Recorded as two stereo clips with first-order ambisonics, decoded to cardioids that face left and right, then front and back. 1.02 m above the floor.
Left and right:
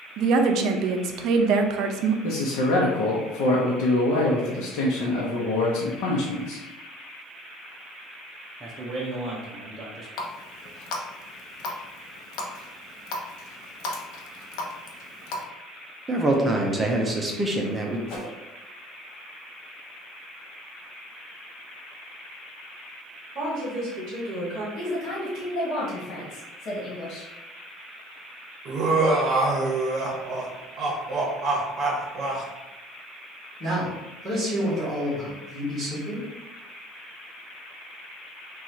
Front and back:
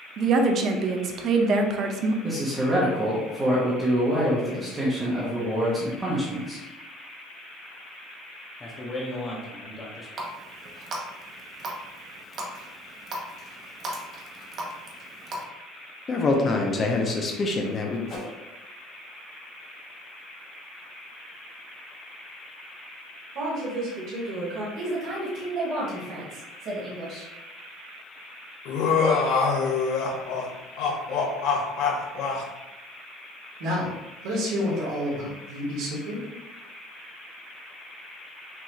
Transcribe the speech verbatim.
The other champions played their parts. m- This is heretical, for it would do away with the distinction of rewards and punishments. After waiting a long time, Doctor Several times I had a suspicion that we. Parts of this particular country. He's the kind of king they want in France, said the English. Now, let us hear what they're all about. Will you be sleeping?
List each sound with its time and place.
0.2 s a woman speaking: 130° right, 0.5 m
2.2 s a man speaking: 105° left, 0.7 m
8.6 s a man speaking: 40° right, 0.6 m
10.2 s a running tap: 125° left, 0.6 m
16.1 s a man speaking: 30° right, 0.5 m
18.1 s a whoosh: 60° left, 1.4 m
23.4 s a woman speaking: 155° right, 1.3 m
24.8 s a woman speaking: 135° left, 1.6 m
28.6 s laughter: 30° right, 1.0 m
33.6 s a man speaking: 175° right, 1.7 m